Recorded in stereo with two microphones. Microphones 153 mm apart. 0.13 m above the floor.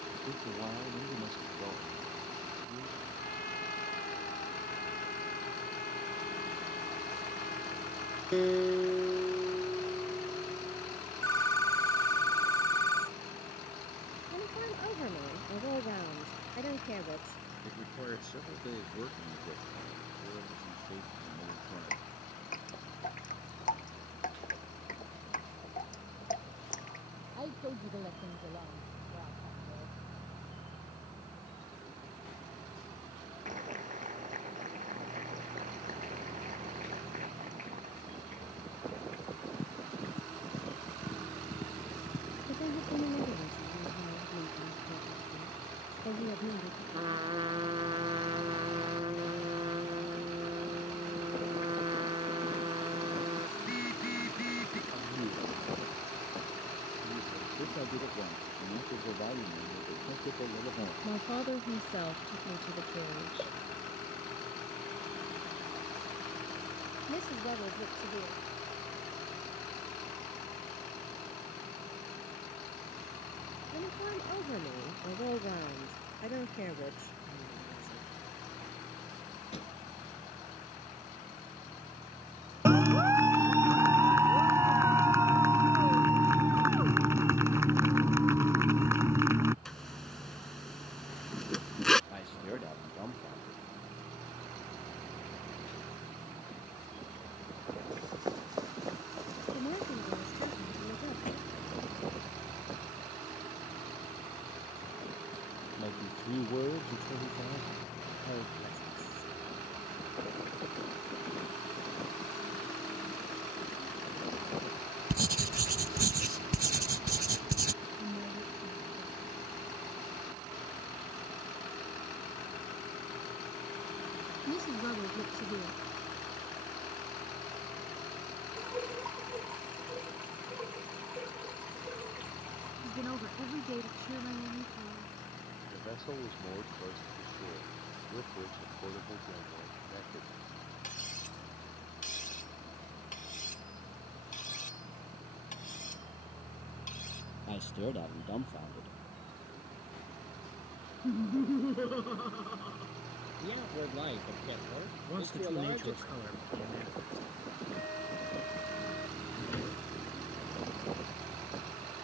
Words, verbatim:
Questo qua è l'ultimo scritto. Come over me and go around. I don't care which. It requires several days working with this car before it is in shape for another try. I told you to let things alone. Well, fuckboy. But there have been another reason why Hal had made things work like this. Though he had needed to This I did at once, and after providing me with a comfortable little home. My father himself took me to the carriage. Missus Ruggles looked severe. Then climb over me or go round. I don't care which. I needed a reason. I stared at him dumbfounded. American girls happened to look up. Might be three words or twenty thousand. Oh, bless his soul. A murdered child died. Missus Ruggles looked severe. He's been over every day to cheer my lonely father. The vessel was moored close to the shore, with which a portable gangway connected them. I stared at him dumbfounded. The outward life of Hitler Once the true nature of color became manifest.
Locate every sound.
0.2 s a man speaking: 15° right (ahead or behind); by 3.0 s 40° right (ahead or behind)
3.1 s a trumpet: 80° left
8.3 s a guitar: 5° left (ahead or behind)
11.2 s a phone ringing: 20° left (ahead or behind)
14.3 s a woman speaking: 70° left (ahead or behind)
17.6 s a man speaking: 30° left (ahead or behind)
21.5 s dripping: 60° left (ahead or behind)
27.4 s a woman speaking: 25° right (ahead or behind)
33.5 s a clap: 55° right (ahead or behind)
39.5 s tapping: 20° left (ahead or behind)
42.5 s a woman speaking: 65° left (ahead or behind)
46.9 s a trumpet: 35° right (ahead or behind)
53.6 s a phone buzzing: 80° left
54.9 s a man speaking: 45° right (ahead or behind)
57.6 s a man speaking: 60° left (ahead or behind)
61.0 s a woman speaking: 40° left (ahead or behind)
63.4 s a pop: 5° right (ahead or behind)
67.1 s a woman speaking: 60° left (ahead or behind)
73.7 s a woman speaking: 75° left (ahead or behind)
79.5 s a pop: 45° left (ahead or behind)
82.7 s a clap: 20° right (ahead or behind)
89.7 s a zipper: centre (ahead or behind)
92.1 s a man speaking: centre (ahead or behind)
97.9 s running footsteps: 25° right (ahead or behind); by 100.5 s 20° right (ahead or behind)
99.5 s a woman speaking: 45° left (ahead or behind)
101.2 s a pop: 55° left (ahead or behind)
105.8 s a man speaking: 45° left (ahead or behind)
108.2 s a man speaking: 80° left
115.1 s writing: 80° right
118.0 s a woman speaking: 25° right (ahead or behind)
124.5 s a woman speaking: 30° left (ahead or behind)
128.6 s dripping: 10° right (ahead or behind)
132.8 s a woman speaking: 15° right (ahead or behind)
135.7 s a man speaking: 25° left (ahead or behind)
140.8 s cutlery clinking: 55° left (ahead or behind)
147.5 s a man speaking: 50° left (ahead or behind)
151.0 s laughter: 10° left (ahead or behind)
153.4 s a man speaking: 40° right (ahead or behind)
155.1 s a man speaking: 15° right (ahead or behind)
157.7 s a flute: 75° left (ahead or behind)
159.2 s a drawer: 15° left (ahead or behind)